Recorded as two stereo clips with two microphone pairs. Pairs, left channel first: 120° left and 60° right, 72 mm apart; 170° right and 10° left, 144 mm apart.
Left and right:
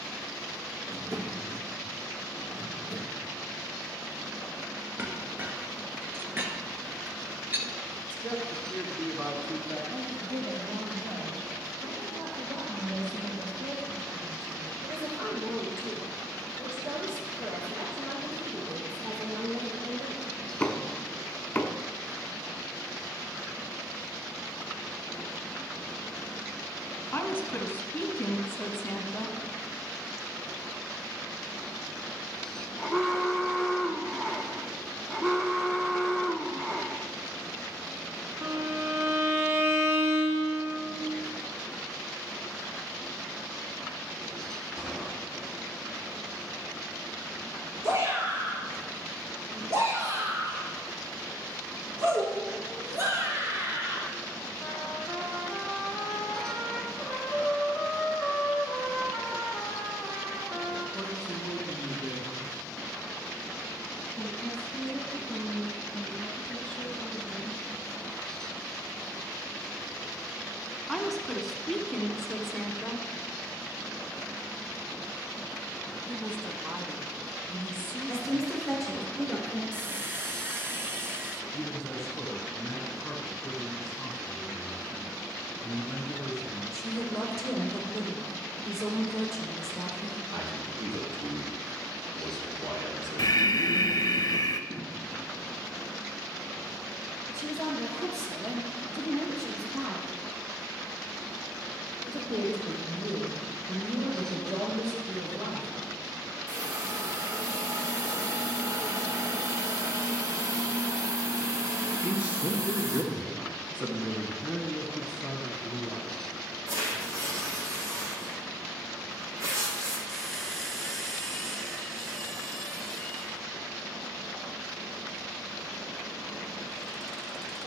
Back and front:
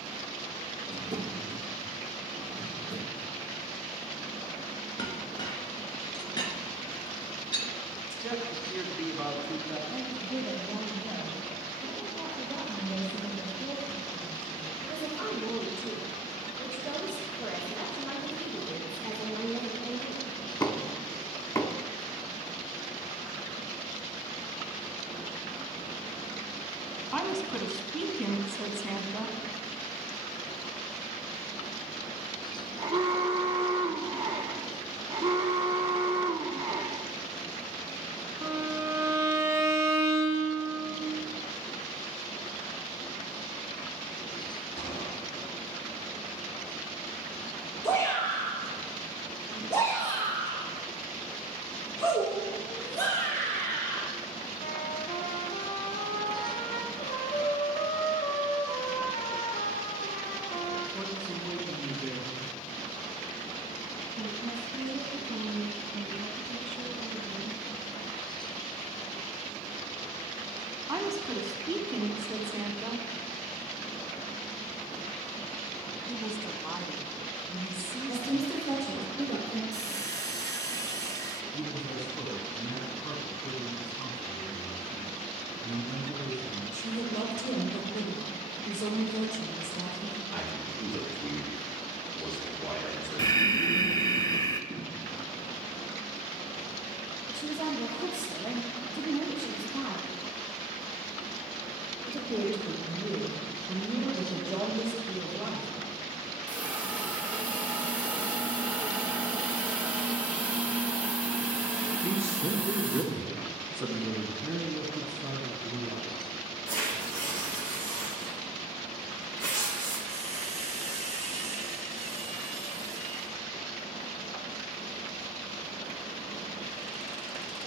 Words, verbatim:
Still appear to be about two thousand. I just put a squeak in it, said Santa. I just put a squeak in it, said Santa. He was delighted. Mister Mister Fletcher, we got this. He was very slow and had perfect for the responsibility. And regulation. She had loved him but little. His only virtue was that he. I he looked weak. Was quiet. She was under a hood, sir, and didn't know that she was quiet. It appeared to be new, and knew it was a joyless view of life. He's simply brilliant, said the very very lifted side of blue eyes.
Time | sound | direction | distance
0.9 | a drawer | 30° right | 1.5 m
5.0 | a clink | 120° right | 1.6 m
8.1 | a man speaking | 65° right | 1.6 m
9.9 | a woman speaking | 70° right | 4.5 m
14.8 | a woman speaking | 95° right | 4 m
20.6 | knocking | 150° left | 0.7 m
27.1 | a woman speaking | 100° left | 1.2 m
32.8 | an alarm | 25° left | 0.9 m
38.4 | a violin | 40° right | 1.4 m
44.8 | a gunshot | 135° right | 2.5 m
47.8 | a shout | 100° right | 3.5 m
54.6 | a trumpet | 145° right | 1.6 m
60.9 | a man speaking | 75° right | 4 m
64.2 | a woman speaking | 40° left | 1.9 m
70.9 | a woman speaking | 30° left | 1.2 m
76.1 | a woman speaking | 85° right | 1.2 m
78.1 | a woman speaking | 150° right | 3 m
79.7 | a squeak | 110° right | 0.7 m
81.5 | a man speaking | 165° right | 1.8 m
86.7 | a woman speaking | 155° right | 3 m
90.3 | a man speaking | 90° right | 3.5 m
93.2 | breathing | 130° left | 0.8 m
94.7 | an explosion | 45° right | 1.9 m
97.3 | a woman speaking | 105° right | 3.5 m
102.1 | a woman speaking | 60° right | 5 m
106.5 | a hiss | 65° right | 1.6 m
112.0 | a man speaking | 40° right | 1.7 m
114.4 | a man speaking | 25° left | 1.2 m
116.7 | tearing paper | 95° right | 4 m
120.1 | a squeak | 35° left | 1.3 m